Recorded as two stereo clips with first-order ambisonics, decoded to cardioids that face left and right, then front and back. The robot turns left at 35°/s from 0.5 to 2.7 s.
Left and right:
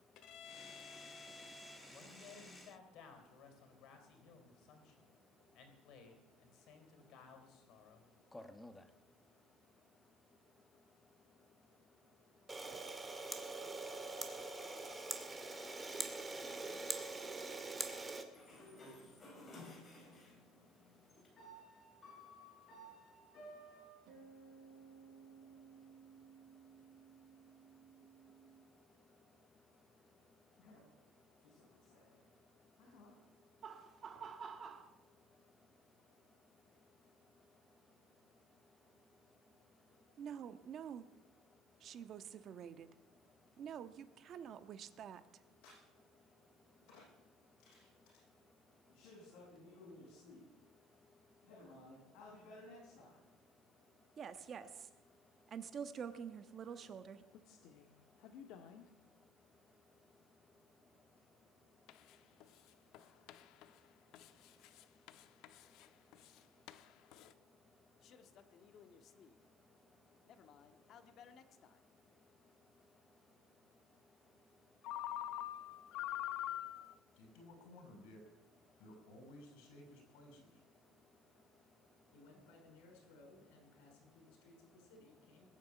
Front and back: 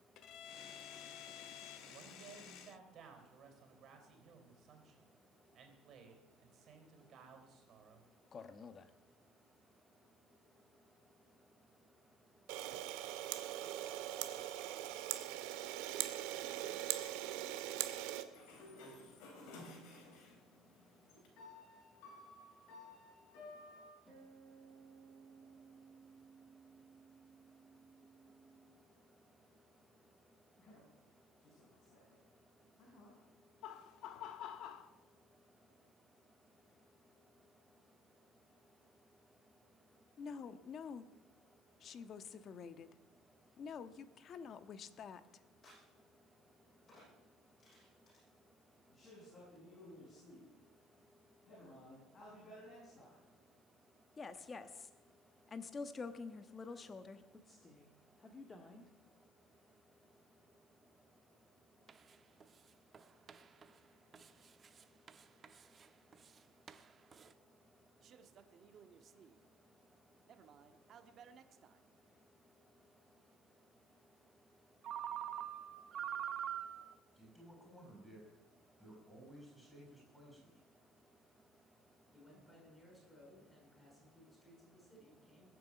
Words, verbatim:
One day he sat down to rest on a grassy hill in the sunshine, and played and sang to beguile his sorrow. Cornuda. No, no, she vociferated. No, you cannot wish that. You should have slept in you in your sleep. Come on, I'll be better next time. Yes, yes. And still stroking her little shoulder. But stay, have you dined? You should have stuck the needle in your sleeve. Never mind, I'll do better next time. Get to a corner, Dick. They're always the safest places. He went by the nearest road and, passing through the streets of the city, came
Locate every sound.
0.1 s a violin: 50° left, 1.3 m; by 1.8 s 5° left, 1.3 m
1.9 s a man speaking: 155° left, 3.5 m; by 8.1 s 125° left, 3.5 m
8.3 s a man speaking: 20° left, 0.8 m
12.5 s a camera shutter: 170° right, 1.3 m
18.3 s a sliding door: 25° left, 4 m
21.4 s a piano: 25° left, 7 m
24.1 s a guitar: 85° right, 5 m
30.6 s a man speaking: 55° left, 4.5 m
33.6 s laughter: 30° right, 1.1 m
40.2 s a woman speaking: 45° right, 0.7 m
45.6 s a crack: 65° left, 8 m
48.9 s a man speaking: 70° left, 7 m
54.2 s a woman speaking: 55° right, 0.7 m
57.3 s a woman speaking: 75° left, 1.2 m
61.9 s writing: 115° left, 0.7 m
68.0 s a man speaking: 130° left, 1.2 m
74.8 s a ringtone: 125° left, 0.6 m
77.2 s a man speaking: 85° left, 6 m
82.1 s a man speaking: 80° left, 6 m